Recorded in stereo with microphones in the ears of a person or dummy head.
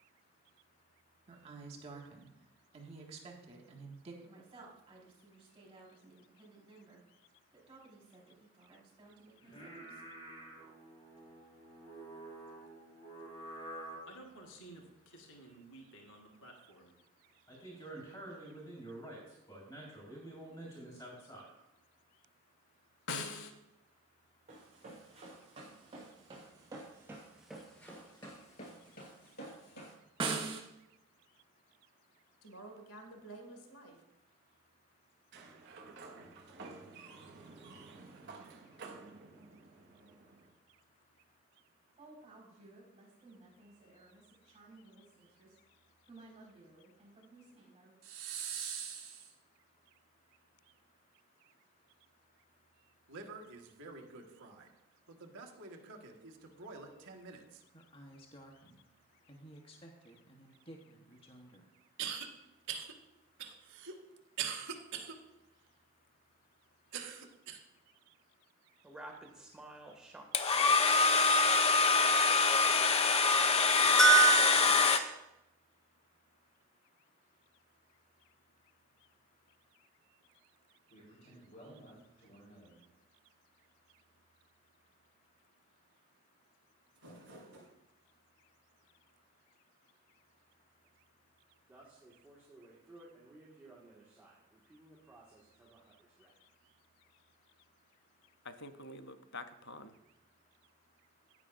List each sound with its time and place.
1.3 s a woman speaking: 35° right (ahead or behind), 1.8 m
4.2 s a woman speaking: 30° right (ahead or behind), 4.5 m
9.4 s singing: 30° left (ahead or behind), 6 m
14.1 s a man speaking: 75° left (ahead or behind), 1.3 m
17.5 s a man speaking: 15° left (ahead or behind), 5 m
23.1 s a snare drum: 65° left (ahead or behind), 0.9 m
24.5 s running footsteps: 40° right (ahead or behind), 5.5 m; by 30.0 s 60° left (ahead or behind), 3 m
30.2 s a snare drum: 30° right (ahead or behind), 1.3 m
32.4 s a woman speaking: 80° left, 2 m
35.3 s a sliding door: 55° right (ahead or behind), 1.3 m
42.0 s a woman speaking: 30° right (ahead or behind), 5 m
48.0 s a hiss: 85° right, 6 m
53.1 s a man speaking: 65° right (ahead or behind), 1.5 m
57.7 s a woman speaking: 30° left (ahead or behind), 1.1 m
62.0 s a cough: 70° right (ahead or behind), 1.5 m
68.8 s a woman speaking: 5° right (ahead or behind), 1.9 m
70.3 s a hair dryer: 35° left (ahead or behind), 0.6 m
74.0 s a bell: 5° left (ahead or behind), 1.1 m
80.9 s a man speaking: 30° left (ahead or behind), 4 m
87.0 s crumpling: 70° right (ahead or behind), 7 m
91.7 s a man speaking: 10° right (ahead or behind), 1.7 m
98.5 s a man speaking: 60° left (ahead or behind), 0.6 m